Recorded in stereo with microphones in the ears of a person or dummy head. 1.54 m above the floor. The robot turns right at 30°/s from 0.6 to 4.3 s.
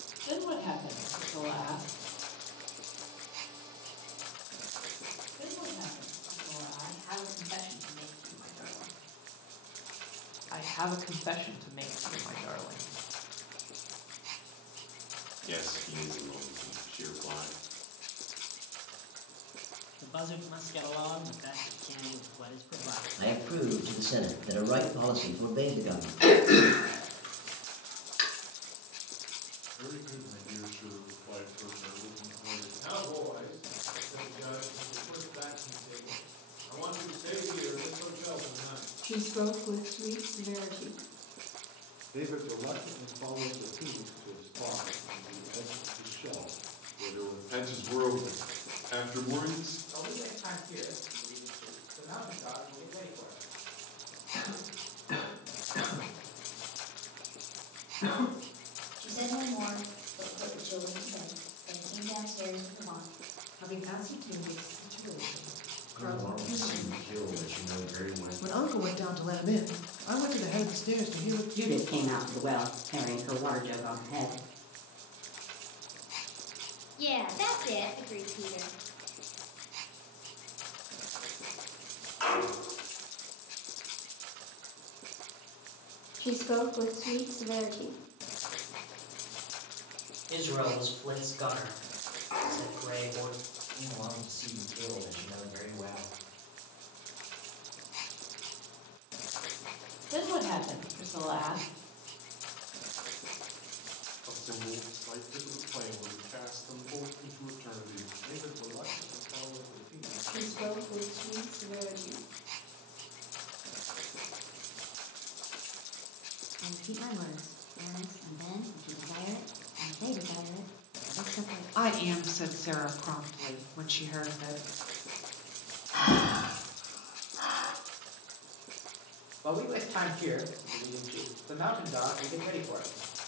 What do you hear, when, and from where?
0.2 s a woman speaking: 90° left, 1.3 m; by 1.9 s 130° left, 1.3 m
5.4 s a woman speaking: 10° right (ahead or behind), 1.4 m
6.8 s a woman speaking: 15° right (ahead or behind), 2.5 m
10.5 s a woman speaking: 15° left (ahead or behind), 0.6 m
15.5 s a man speaking: 45° left (ahead or behind), 0.6 m
20.0 s a man speaking: 55° left (ahead or behind), 0.7 m
23.2 s a man speaking: 60° right (ahead or behind), 0.7 m
26.2 s throat clearing: 45° left (ahead or behind), 1.1 m
29.7 s a man speaking: 10° left (ahead or behind), 1.8 m
32.8 s a man speaking: 30° right (ahead or behind), 1.5 m
39.0 s a woman speaking: 10° left (ahead or behind), 1.9 m
42.1 s a man speaking: 55° right (ahead or behind), 0.7 m
47.5 s a man speaking: 15° right (ahead or behind), 2.5 m
49.9 s a man speaking: 35° right (ahead or behind), 2.5 m
54.3 s a cough: 40° left (ahead or behind), 1.3 m
59.0 s a woman speaking: 25° right (ahead or behind), 2.5 m
63.6 s a woman speaking: 60° left (ahead or behind), 1.2 m
66.0 s a man speaking: 20° right (ahead or behind), 2.5 m
68.4 s a man speaking: 70° left (ahead or behind), 0.7 m
71.5 s a woman speaking: 45° right (ahead or behind), 1.8 m
77.0 s a woman speaking: 55° left (ahead or behind), 0.8 m
82.2 s a clunk: 5° left (ahead or behind), 1.3 m
86.2 s a woman speaking: 15° left (ahead or behind), 0.9 m
90.3 s a man speaking: 30° right (ahead or behind), 1.6 m
92.3 s a clunk: 25° left (ahead or behind), 1.2 m
93.8 s a man speaking: 25° right (ahead or behind), 2 m
100.1 s a woman speaking: 10° right (ahead or behind), 1.4 m
104.3 s a man speaking: 5° left (ahead or behind), 1.4 m
108.2 s a man speaking: 15° right (ahead or behind), 1.1 m
110.3 s a woman speaking: 35° right (ahead or behind), 1.7 m
116.6 s a woman speaking: 80° left, 0.6 m
121.8 s a woman speaking: 45° left (ahead or behind), 0.8 m
125.9 s breathing: 50° left (ahead or behind), 1.3 m
129.4 s a man speaking: 40° right (ahead or behind), 0.7 m